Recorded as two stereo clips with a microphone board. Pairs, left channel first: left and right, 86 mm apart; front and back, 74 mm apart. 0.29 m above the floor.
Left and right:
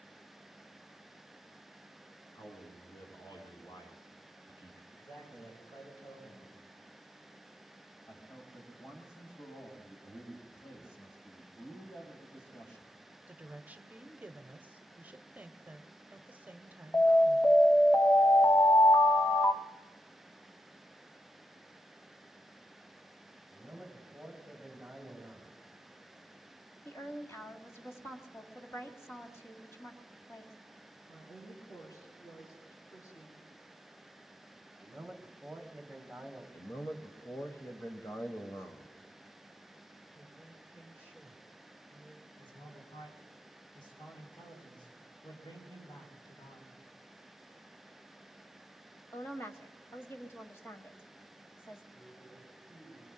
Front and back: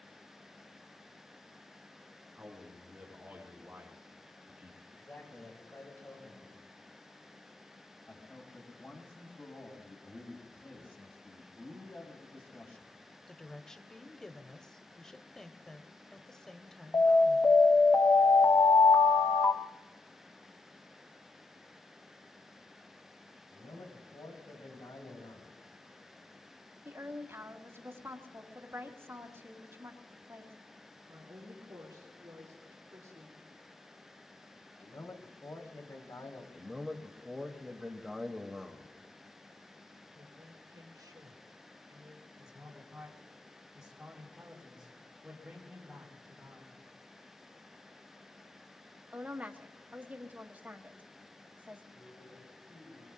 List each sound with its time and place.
2.3 s a man speaking: 115° left, 3.5 m
4.9 s a man speaking: 50° left, 7 m
8.1 s a man speaking: 50° left, 2 m
13.3 s a woman speaking: 65° right, 0.9 m
16.9 s an alarm: 40° left, 1.4 m
23.5 s a man speaking: 5° right, 5.5 m
26.9 s a woman speaking: 140° left, 2 m
31.1 s a woman speaking: 135° left, 5.5 m
34.8 s a man speaking: 5° right, 1.4 m
36.5 s a man speaking: 90° left, 1.0 m
40.1 s a woman speaking: 150° left, 5.5 m
42.4 s a man speaking: 100° left, 4.5 m
49.1 s a woman speaking: 130° left, 1.1 m
51.9 s a man speaking: 15° left, 9 m